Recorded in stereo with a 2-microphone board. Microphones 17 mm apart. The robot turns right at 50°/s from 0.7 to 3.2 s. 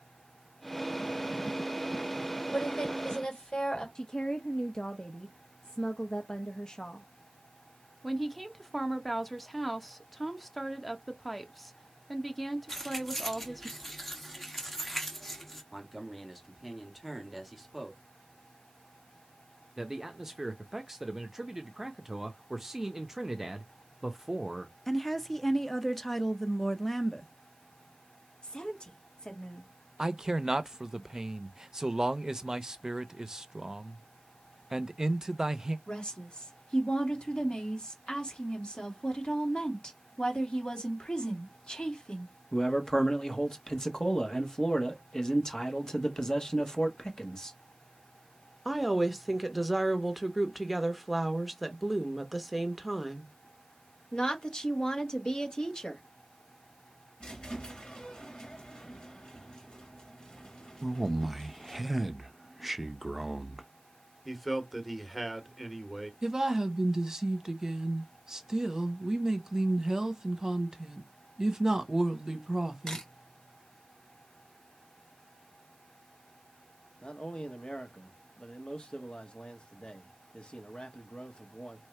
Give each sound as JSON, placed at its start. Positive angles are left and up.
{"t": 2.5, "sound": "a woman speaking", "azimuth_deg": 90, "distance_m": 2.5}
{"t": 4.0, "sound": "a woman speaking", "side_deg": 50, "distance_m": 0.6}
{"t": 8.0, "sound": "a woman speaking", "side_deg": 5, "distance_m": 1.0}
{"t": 12.7, "sound": "keys jangling", "side_deg": 10, "distance_m": 1.5}
{"t": 15.7, "sound": "a man speaking", "side_deg": -5, "distance_m": 1.6}
{"t": 19.8, "sound": "a man speaking", "side_deg": -20, "distance_m": 0.6}
{"t": 24.9, "sound": "a woman speaking", "side_deg": 15, "distance_m": 0.7}
{"t": 28.4, "sound": "a woman speaking", "side_deg": 60, "distance_m": 1.6}
{"t": 30.0, "sound": "a man speaking", "side_deg": -35, "distance_m": 0.5}
{"t": 35.9, "sound": "a woman speaking", "side_deg": 65, "distance_m": 2.0}
{"t": 42.5, "sound": "a man speaking", "side_deg": 35, "distance_m": 1.2}
{"t": 48.6, "sound": "a woman speaking", "side_deg": 0, "distance_m": 0.9}
{"t": 54.1, "sound": "a woman speaking", "side_deg": 50, "distance_m": 1.2}
{"t": 57.2, "sound": "a squeak", "side_deg": 55, "distance_m": 2.5}
{"t": 60.8, "sound": "a man speaking", "side_deg": -10, "distance_m": 0.5}
{"t": 64.2, "sound": "a man speaking", "side_deg": 5, "distance_m": 1.0}
{"t": 66.2, "sound": "a woman speaking", "side_deg": -35, "distance_m": 0.9}
{"t": 72.9, "sound": "a camera shutter", "side_deg": 45, "distance_m": 1.7}
{"t": 77.0, "sound": "a man speaking", "side_deg": 70, "distance_m": 1.1}